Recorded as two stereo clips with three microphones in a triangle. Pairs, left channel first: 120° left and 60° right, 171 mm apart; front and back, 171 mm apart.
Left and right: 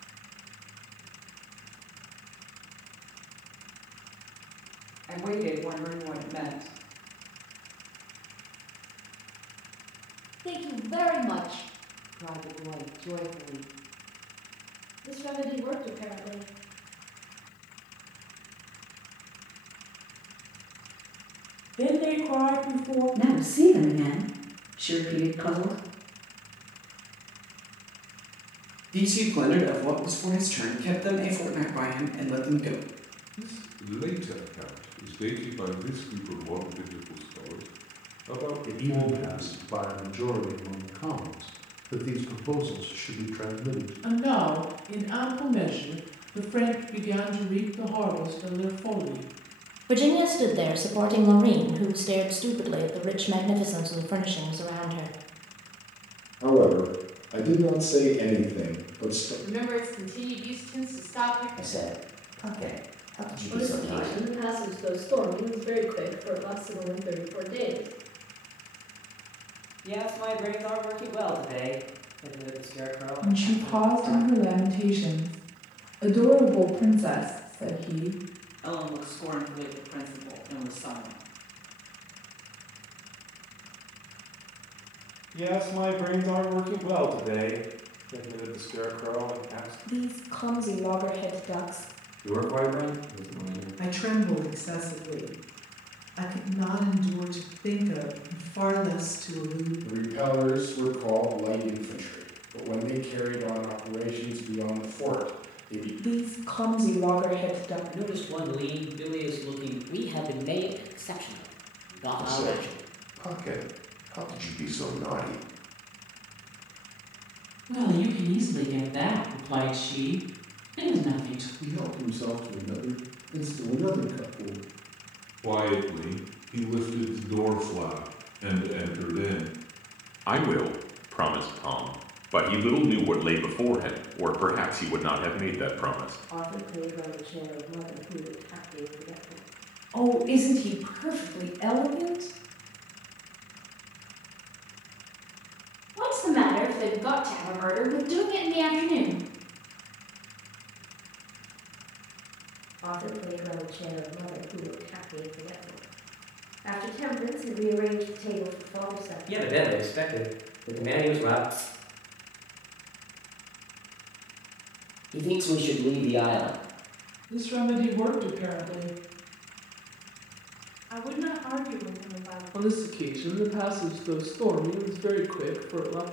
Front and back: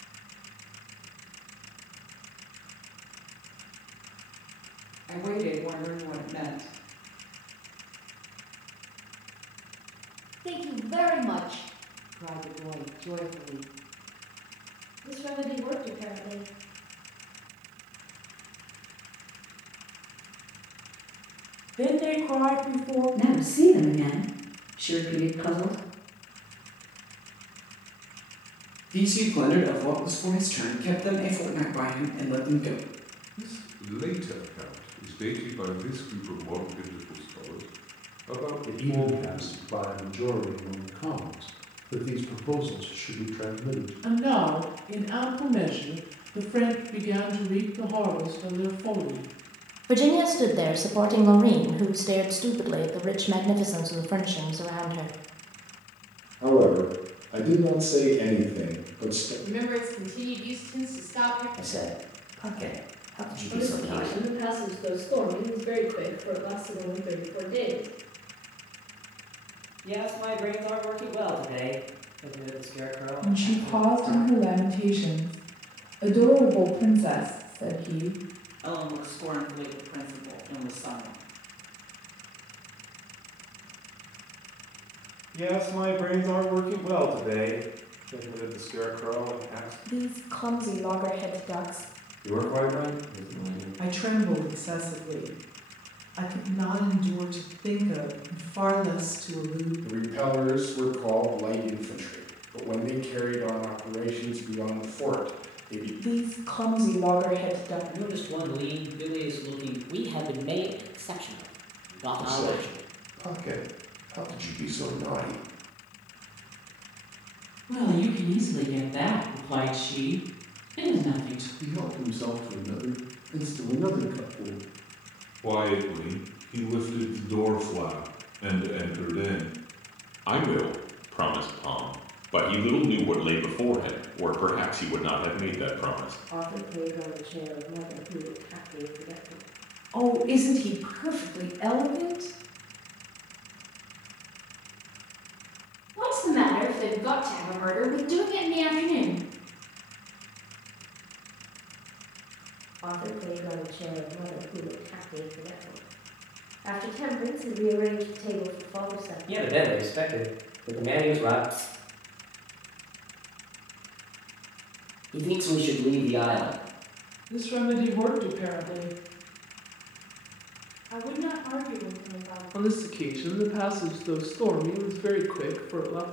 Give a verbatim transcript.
I waited, wondering what it meant. Thank you very much, cried the boy joyfully. This remedy worked, apparently. Didn't they cry before? Never see them again, she repeated, puzzled. D C plundered of what was for his turn, kept them a fortnight by him, and let them go. This later account is dated by this group of modern biblical scholars about it even passed by a majority among the commons that these proposals should be transmitted. And now, in ample measure, the French began to reap the harvest of their folly. Virginia stood there supporting Maureen, who stared stupidly at the rich magnificence of the furnishings around her. However, I did not say anything, but st- Remember its continued use tends to stop you? I said, okay, how could you be so kind? The passage, though stormy, was very quick, for it lasted only thirty-four days. Yes, my brains aren't working well today, admitted the Scarecrow. And she paused in her lamentations. Adorable princess, said he. Ellen looked scornfully at the principal and was silent. Yes, my brains aren't working well today, admitted the Scarecrow and asked. These clumsy loggerhead ducks. You were quite right. I trembled excessively. I could not endure to think of, and far less to elude. The repellers were called light infantry, but when they carried on operations beyond the fort, they be- These clumsy loggerhead ducks. I noticed one lean, bilious-looking. We have been made exceptional. Not our action. Pocket. How could you be so naughty? Well, you can easily get that, replied she. It is nothing to... He helped himself to another, and still another cupful. Quietly, he lifted the door flap and entered in. I will, promised Tom, but he little knew what lay before him, or perhaps he would not have made that promise. Arthur played on the chair of Mother, who was happy and forgetful. Oh, isn't he perfectly elegant? What's the matter if they've got to have a murder with doing it in the afternoon? Arthur played on the chair of Mother, who looked happy and forgetful. After temperance, he rearranged the table for father's supper. He had a bed I respected, but the man he was robbed. He thinks we should leave the island. This remedy worked, apparently. I would not argue with him about it. On this occasion, the passage, though stormy, was very quick, for it left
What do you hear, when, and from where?
5.1 s a woman speaking: 20° left, 1.4 m
10.4 s a woman speaking: 160° left, 0.5 m
15.0 s a woman speaking: 135° left, 2 m
21.8 s a woman speaking: 85° left, 0.9 m
23.1 s a woman speaking: 10° right, 1.8 m
28.9 s a man speaking: 35° right, 1.2 m
33.4 s a man speaking: 85° left, 0.7 m
38.6 s a man speaking: 45° left, 0.9 m
44.0 s a woman speaking: 150° left, 1.5 m
49.9 s a woman speaking: 110° right, 0.6 m
56.4 s a man speaking: 150° left, 1.0 m
59.4 s a woman speaking: 165° right, 1.1 m
61.6 s a man speaking: 90° left, 0.9 m
63.5 s a woman speaking: 5° right, 1.9 m
69.8 s a man speaking: 160° right, 0.9 m
73.2 s a woman speaking: 35° left, 1.9 m
78.6 s a woman speaking: 145° left, 1.2 m
85.3 s a man speaking: 135° left, 0.9 m
89.9 s a woman speaking: 75° left, 0.5 m
92.2 s a man speaking: 60° left, 1.6 m
93.8 s a woman speaking: 125° left, 1.0 m
99.8 s a man speaking: 90° left, 1.4 m
106.0 s a woman speaking: 65° left, 0.7 m
107.9 s a man speaking: 30° left, 1.2 m
109.9 s a man speaking: 135° left, 0.6 m
112.2 s a man speaking: 160° right, 0.8 m
117.7 s a woman speaking: 55° right, 1.3 m
121.6 s a man speaking: 100° right, 1.2 m
125.4 s a man speaking: 45° right, 1.3 m
130.3 s a man speaking: 45° left, 0.6 m
136.3 s a woman speaking: 175° left, 1.3 m
139.9 s a woman speaking: 95° left, 1.3 m
146.0 s a woman speaking: 20° left, 1.6 m
152.8 s a woman speaking: 115° left, 1.1 m
159.3 s a man speaking: 120° left, 1.0 m
161.5 s a dropped coin: 10° left, 1.1 m
165.1 s a man speaking: 105° left, 1.0 m
167.3 s a woman speaking: 55° right, 1.4 m
170.9 s a woman speaking: 35° left, 1.5 m
172.5 s a woman speaking: 80° right, 0.6 m